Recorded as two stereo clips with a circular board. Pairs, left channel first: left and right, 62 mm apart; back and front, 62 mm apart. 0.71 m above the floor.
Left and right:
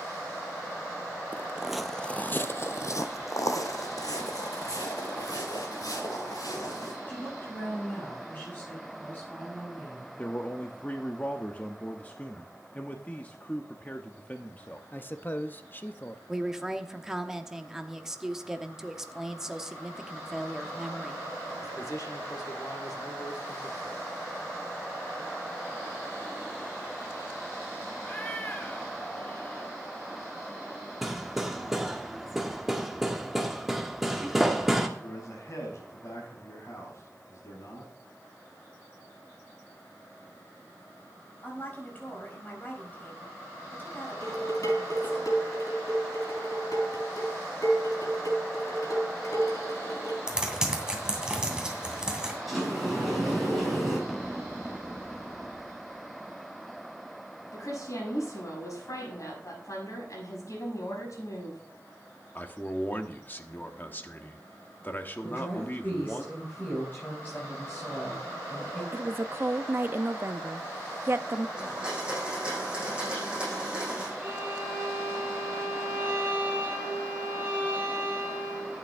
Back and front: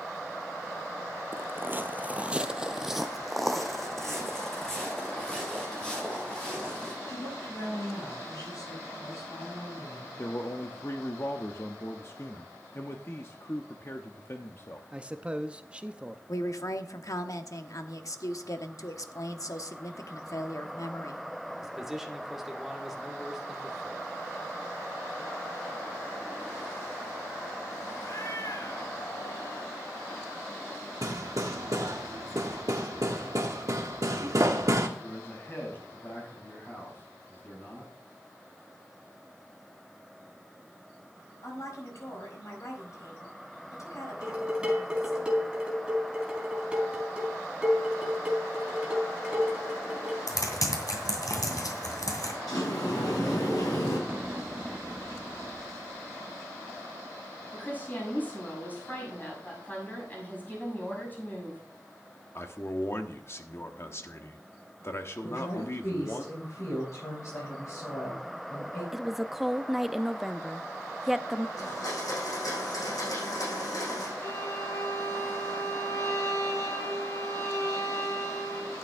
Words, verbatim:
There were only three revolvers on board the schooner, and with these, the crew prepared to defend themselves. I suppose she thought. We refrained from commenting on the excuse given to explain so significant a failure of memory. The position of Costa Guana was never as There is a hedge at the back of your house, is there not? Unlocking a drawer in my writing table. I took out a bit of The Cristianissimo was frightened at that thunder and has given the order to move. I forewarn you, Signor Palestrina, that I shall not leave one. It was a cold night in November. Yet the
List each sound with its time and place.
1.3 s footsteps: 35° right, 0.9 m; by 7.0 s 100° left, 4.5 m
7.1 s a woman speaking: 150° left, 8 m
10.2 s a man speaking: 145° left, 0.8 m
14.9 s a man speaking: 60° left, 0.5 m
16.3 s a woman speaking: 170° right, 0.9 m
21.6 s a man speaking: 80° left, 1.8 m
28.0 s a cat meowing: 155° left, 1.7 m
31.0 s hammering: 5° right, 1.4 m
35.0 s a man speaking: 125° left, 5 m
41.4 s a woman speaking: 150° left, 4.5 m
44.2 s dishes clattering: 75° left, 4 m
50.3 s typing on a keyboard: 165° right, 2.5 m
52.5 s a sliding door: 175° right, 7 m
54.1 s an explosion: straight ahead, 0.7 m
57.5 s a woman speaking: 120° left, 6 m
62.4 s a man speaking: 145° left, 1.1 m
65.2 s a woman speaking: 150° left, 4.5 m
68.9 s a woman speaking: 85° right, 0.5 m
71.6 s a blender: 165° right, 6.5 m
74.2 s a violin: 155° right, 6.5 m